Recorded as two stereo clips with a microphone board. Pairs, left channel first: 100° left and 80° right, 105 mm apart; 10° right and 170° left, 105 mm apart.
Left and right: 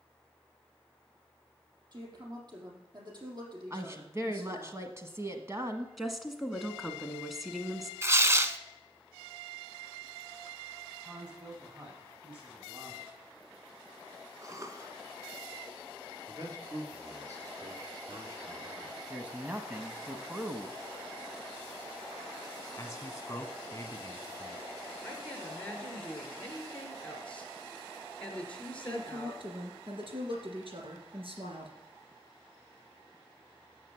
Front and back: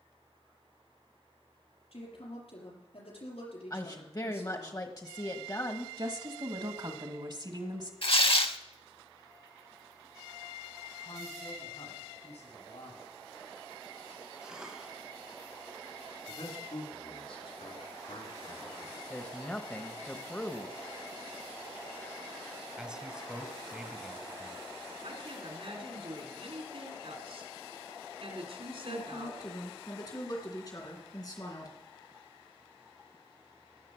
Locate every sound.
1.9 s a woman speaking: 35° right, 5.5 m
3.7 s a woman speaking: 40° right, 1.1 m
6.0 s a woman speaking: 170° right, 1.7 m
8.0 s tearing paper: 25° right, 0.8 m
11.1 s a man speaking: 15° right, 9.5 m
14.4 s a cough: 115° right, 1.3 m
16.3 s a man speaking: 30° right, 4 m
19.1 s a man speaking: 60° right, 0.9 m
22.8 s a man speaking: 95° left, 1.6 m
25.0 s a woman speaking: 175° left, 3.5 m
28.8 s a woman speaking: 60° right, 3 m